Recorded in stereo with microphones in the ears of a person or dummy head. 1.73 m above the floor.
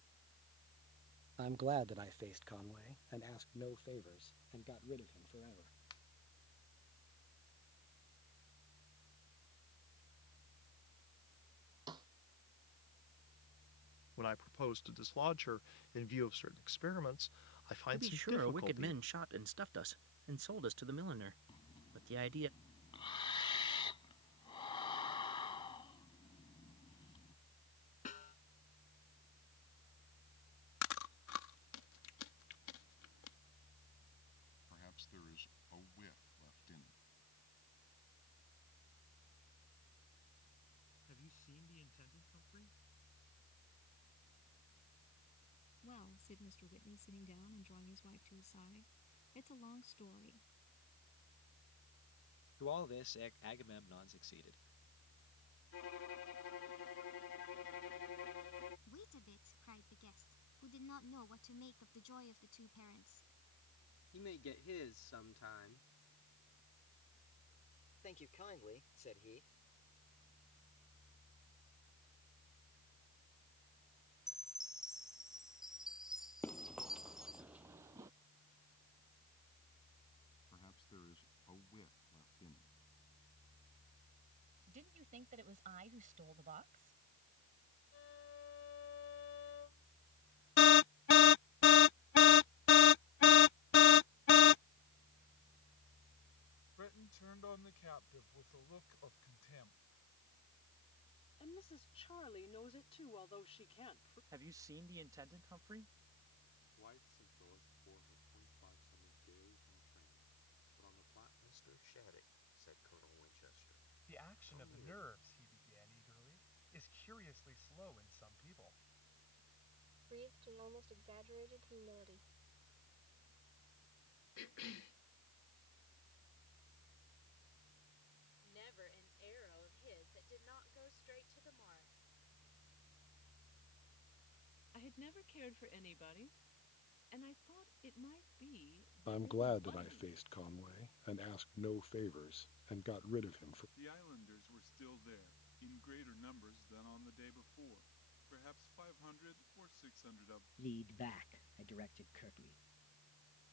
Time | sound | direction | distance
1.4 | a man speaking | 50° right (ahead or behind) | ?
5.9 | a finger snap | 15° left (ahead or behind) | ?
11.9 | a snare drum | 25° right (ahead or behind) | ?
14.2 | a man speaking | 55° left (ahead or behind) | ?
17.9 | a man speaking | 60° right (ahead or behind) | ?
21.5 | breathing | 20° left (ahead or behind) | ?
28.1 | a snare drum | 35° left (ahead or behind) | ?
30.8 | chewing | 80° left | ?
34.7 | a man speaking | 55° left (ahead or behind) | ?
41.1 | a man speaking | 35° left (ahead or behind) | ?
45.8 | a woman speaking | 40° left (ahead or behind) | ?
52.6 | a man speaking | 75° left (ahead or behind) | ?
55.7 | a violin | 80° left | ?
58.9 | a woman speaking | 75° left (ahead or behind) | ?
64.1 | a man speaking | 70° left (ahead or behind) | ?
68.0 | a man speaking | 40° left (ahead or behind) | ?
74.3 | a chime | 5° right (ahead or behind) | ?
76.4 | running footsteps | 5° left (ahead or behind) | ?
80.5 | a man speaking | 20° left (ahead or behind) | ?
84.7 | a woman speaking | 40° right (ahead or behind) | ?
87.9 | a violin | 45° left (ahead or behind) | ?
90.6 | an alarm | 50° left (ahead or behind) | ?
96.8 | a man speaking | 65° left (ahead or behind) | ?
101.4 | a woman speaking | 25° left (ahead or behind) | ?
104.3 | a man speaking | 20° right (ahead or behind) | ?
106.8 | a man speaking | 50° left (ahead or behind) | ?
111.4 | a man speaking | 70° left (ahead or behind) | ?
114.1 | a man speaking | 5° left (ahead or behind) | ?
120.1 | a woman speaking | 30° right (ahead or behind) | ?
124.4 | a cough | 60° left (ahead or behind) | ?
128.4 | a woman speaking | 65° left (ahead or behind) | ?
134.7 | a woman speaking | 45° left (ahead or behind) | ?
139.1 | a man speaking | 30° left (ahead or behind) | ?
143.8 | a man speaking | 60° left (ahead or behind) | ?
150.6 | a man speaking | 30° left (ahead or behind) | ?